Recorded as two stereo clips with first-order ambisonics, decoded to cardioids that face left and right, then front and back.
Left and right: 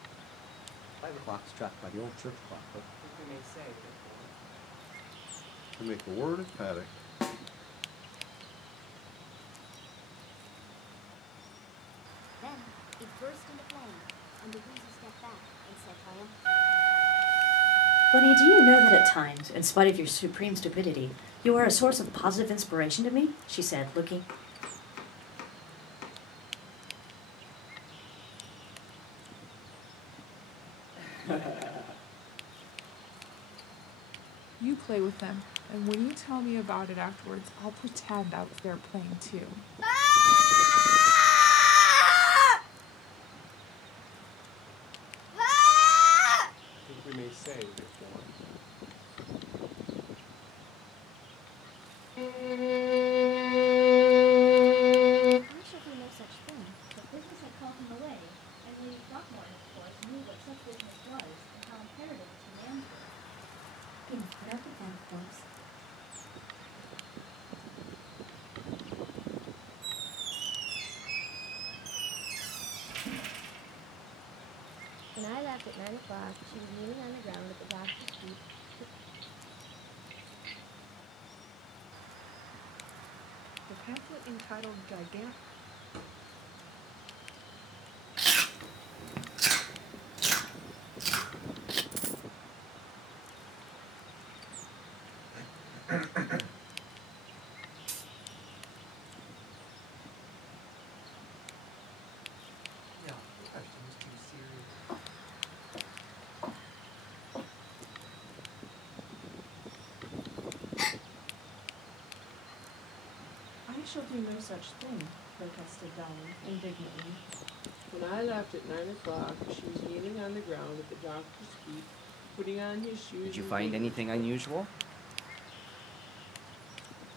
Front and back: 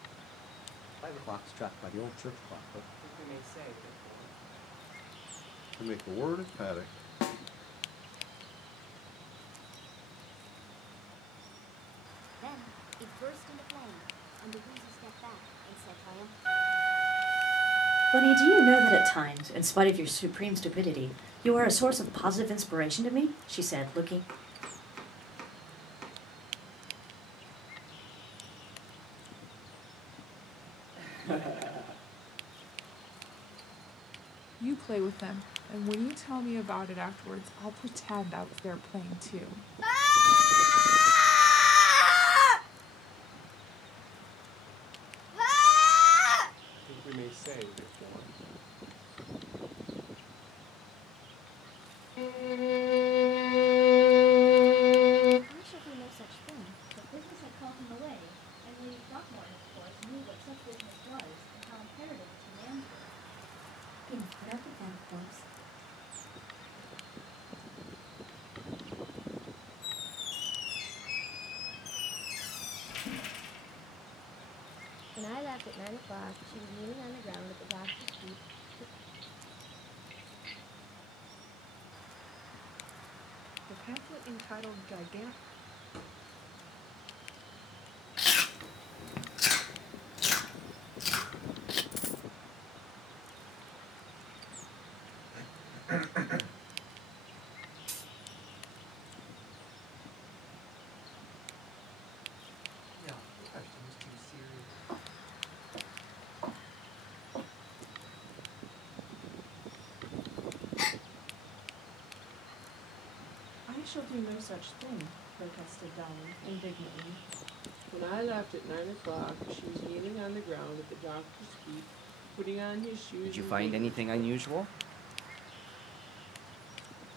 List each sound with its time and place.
1.0 s a man speaking: 75° left, 1.4 m; by 2.8 s 65° right, 1.3 m
2.9 s a man speaking: 155° right, 3 m
5.8 s a man speaking: 40° left, 0.8 m
7.2 s a snare drum: 20° left, 0.5 m
12.4 s a woman speaking: 155° left, 1.0 m
16.4 s a flute: 100° right, 0.6 m
18.1 s a woman speaking: 105° left, 1.6 m
24.3 s chopping: 115° left, 1.6 m
31.0 s laughter: 130° left, 2 m
34.6 s a woman speaking: 80° left, 0.8 m
39.8 s a shout: 55° left, 1.1 m
46.8 s a man speaking: 150° left, 1.0 m
52.2 s a violin: 30° left, 0.5 m
55.5 s a woman speaking: 90° right, 0.7 m
57.1 s a woman speaking: 115° right, 1.9 m
64.1 s a woman speaking: 125° right, 2.5 m
69.8 s a squeak: 45° right, 0.8 m
75.2 s a woman speaking: 85° right, 0.6 m
77.8 s keys jangling: 110° right, 2.5 m
83.7 s a woman speaking: 110° right, 0.9 m
85.9 s a thud: 110° right, 2 m
88.2 s chewing: 45° right, 0.9 m
91.9 s a dropped coin: 65° right, 1.0 m
95.3 s throat clearing: 135° right, 4 m
97.9 s a dropped coin: 120° right, 3 m
102.9 s a woman speaking: 100° right, 3 m
104.9 s footsteps: 135° left, 2 m; by 107.5 s 170° right, 2.5 m
110.8 s a gasp: 30° left, 0.8 m
113.7 s a woman speaking: 150° right, 2.0 m
117.9 s a woman speaking: 160° left, 1.8 m
123.2 s a man speaking: 170° right, 0.5 m